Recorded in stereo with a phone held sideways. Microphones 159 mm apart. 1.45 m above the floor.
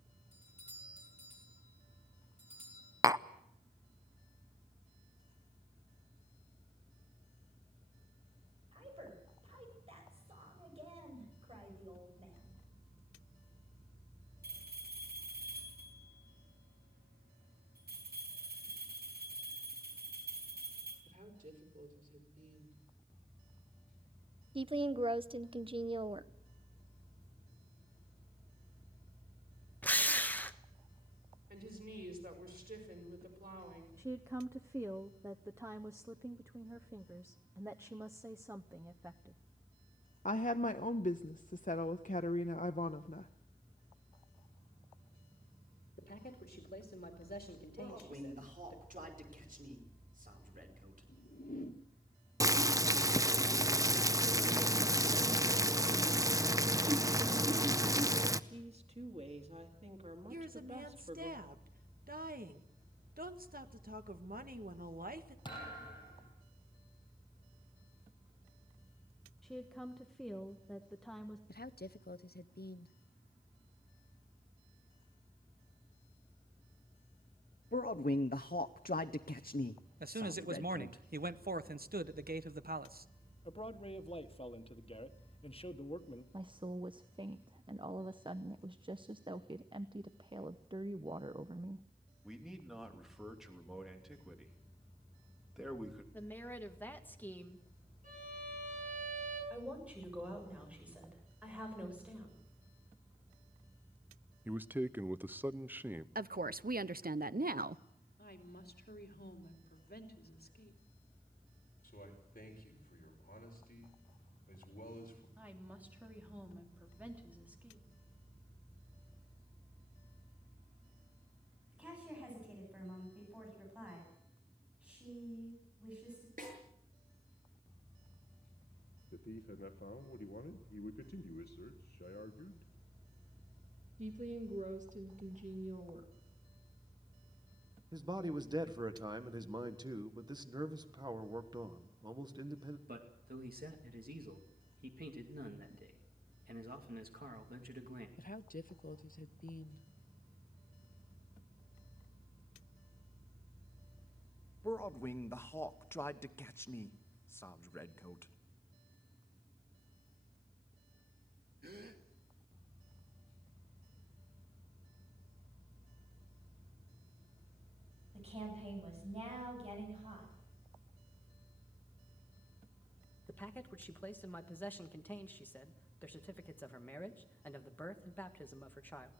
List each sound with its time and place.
0.3 s a doorbell: 45° left (ahead or behind), 4 m
3.0 s tapping: 20° right (ahead or behind), 0.5 m
8.7 s a woman speaking: 40° right (ahead or behind), 7.5 m
14.4 s a bell: 80° right, 5.5 m
21.1 s a woman speaking: 55° right (ahead or behind), 5 m
24.6 s a woman speaking: 35° right (ahead or behind), 0.7 m
29.8 s a drill: 10° left (ahead or behind), 0.7 m
31.5 s a woman speaking: 70° right (ahead or behind), 5.5 m
34.0 s a woman speaking: 15° right (ahead or behind), 0.7 m
40.2 s a woman speaking: 55° left (ahead or behind), 0.7 m
46.0 s a man speaking: 80° left, 2.5 m
47.8 s a man speaking: 60° right (ahead or behind), 5 m
51.1 s a whoosh: 65° left (ahead or behind), 1.6 m
52.4 s boiling: 20° right (ahead or behind), 0.5 m
58.5 s a woman speaking: 40° right (ahead or behind), 2 m
60.3 s a woman speaking: 65° right (ahead or behind), 1.5 m
65.5 s a thud: 30° left (ahead or behind), 5.5 m
69.4 s a woman speaking: centre (ahead or behind), 1.1 m
71.5 s a woman speaking: 80° left, 0.7 m
77.7 s a man speaking: 65° left (ahead or behind), 0.7 m
80.0 s a man speaking: 70° right (ahead or behind), 0.9 m
83.5 s a man speaking: 40° left (ahead or behind), 1.2 m
86.3 s a woman speaking: 30° right (ahead or behind), 0.7 m
92.2 s a man speaking: 5° right (ahead or behind), 3 m
96.1 s a woman speaking: 10° left (ahead or behind), 1.8 m
98.0 s a violin: 55° right (ahead or behind), 9 m
99.5 s a woman speaking: 10° right (ahead or behind), 7.5 m
104.5 s a man speaking: 10° right (ahead or behind), 0.7 m
106.2 s a woman speaking: 65° right (ahead or behind), 0.7 m
108.2 s a woman speaking: 85° left, 3 m
111.8 s a man speaking: 60° left (ahead or behind), 6 m
115.4 s a woman speaking: 10° right (ahead or behind), 3.5 m
121.7 s a woman speaking: 10° right (ahead or behind), 9.5 m
126.4 s a snare drum: 60° right (ahead or behind), 7 m
129.1 s a man speaking: 85° left, 1.1 m
134.0 s a woman speaking: 50° right (ahead or behind), 2 m
137.9 s a man speaking: 25° right (ahead or behind), 1.3 m
142.9 s a man speaking: 70° right (ahead or behind), 2.5 m
148.2 s a woman speaking: 60° left (ahead or behind), 0.7 m
154.6 s a man speaking: 15° left (ahead or behind), 1.0 m
161.6 s a gasp: 80° right, 2.0 m
168.1 s a woman speaking: 40° right (ahead or behind), 9.5 m
173.3 s a man speaking: 10° left (ahead or behind), 1.8 m